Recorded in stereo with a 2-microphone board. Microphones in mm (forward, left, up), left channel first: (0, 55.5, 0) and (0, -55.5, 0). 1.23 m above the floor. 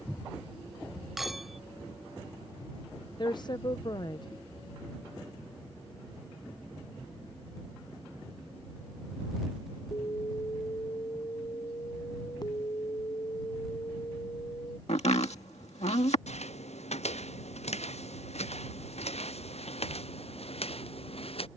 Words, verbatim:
There are several varieties.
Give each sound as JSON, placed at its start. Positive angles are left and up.
{"t": 1.2, "sound": "a clink", "side_deg": 0}
{"t": 3.2, "sound": "a woman speaking", "side_deg": 40}
{"t": 9.9, "sound": "an alarm", "side_deg": 40}
{"t": 14.9, "sound": "chopping", "side_deg": 80}
{"t": 16.3, "sound": "footsteps", "side_deg": 85}